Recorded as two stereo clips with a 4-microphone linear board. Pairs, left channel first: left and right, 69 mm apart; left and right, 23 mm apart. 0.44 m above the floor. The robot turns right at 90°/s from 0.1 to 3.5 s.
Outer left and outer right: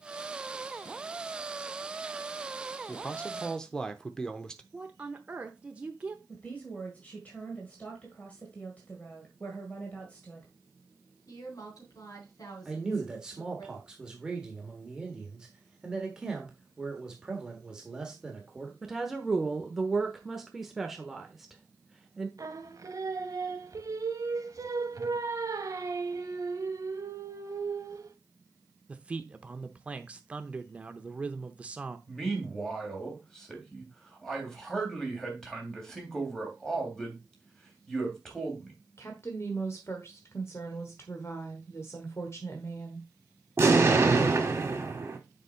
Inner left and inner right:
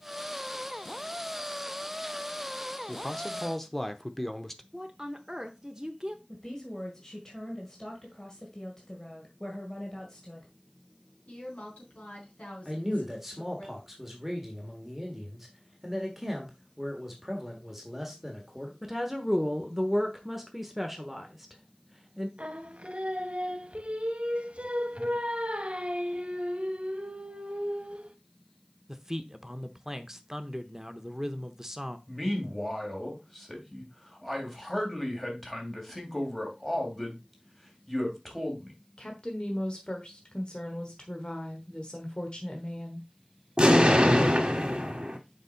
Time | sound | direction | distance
2.9 | a man speaking | 20° left (ahead or behind) | 0.7 m
4.7 | a woman speaking | 20° right (ahead or behind) | 0.8 m
6.3 | a woman speaking | 20° left (ahead or behind) | 1.7 m
11.3 | a woman speaking | 55° left (ahead or behind) | 3 m
12.7 | a man speaking | 15° right (ahead or behind) | 1.5 m
18.8 | a woman speaking | 5° right (ahead or behind) | 1.0 m
22.4 | singing | 50° right (ahead or behind) | 0.7 m
28.9 | a man speaking | 20° right (ahead or behind) | 0.7 m
32.1 | a man speaking | 5° left (ahead or behind) | 3 m
39.0 | a woman speaking | 40° left (ahead or behind) | 1.2 m
43.6 | an explosion | 35° right (ahead or behind) | 1.3 m